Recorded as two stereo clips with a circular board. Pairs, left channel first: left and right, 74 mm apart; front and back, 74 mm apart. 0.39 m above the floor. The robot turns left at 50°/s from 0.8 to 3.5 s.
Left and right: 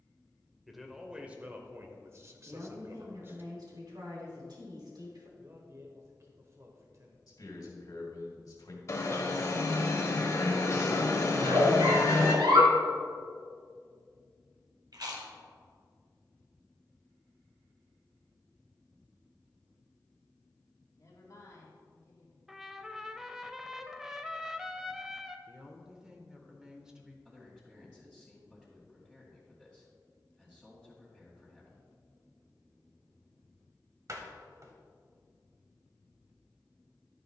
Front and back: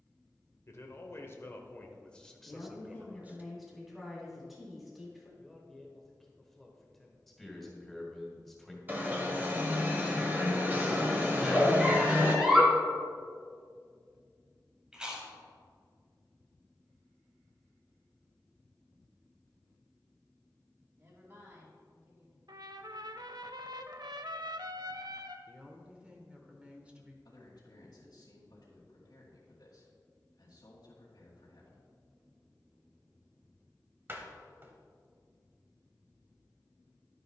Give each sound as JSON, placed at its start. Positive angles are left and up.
{"t": 0.7, "sound": "a man speaking", "azimuth_deg": 0, "distance_m": 1.1}
{"t": 2.5, "sound": "a woman speaking", "azimuth_deg": -40, "distance_m": 3.5}
{"t": 5.4, "sound": "a man speaking", "azimuth_deg": -85, "distance_m": 1.2}
{"t": 7.3, "sound": "a man speaking", "azimuth_deg": 85, "distance_m": 2.5}
{"t": 8.9, "sound": "an alarm", "azimuth_deg": 125, "distance_m": 1.5}
{"t": 11.3, "sound": "a giggle", "azimuth_deg": -90, "distance_m": 1.8}
{"t": 14.9, "sound": "chewing", "azimuth_deg": -100, "distance_m": 1.5}
{"t": 21.0, "sound": "a woman speaking", "azimuth_deg": 130, "distance_m": 3.5}
{"t": 22.5, "sound": "a trumpet", "azimuth_deg": -175, "distance_m": 0.5}
{"t": 25.5, "sound": "a woman speaking", "azimuth_deg": -150, "distance_m": 1.2}
{"t": 27.2, "sound": "a man speaking", "azimuth_deg": -10, "distance_m": 2.0}
{"t": 34.1, "sound": "a door slam", "azimuth_deg": -125, "distance_m": 1.2}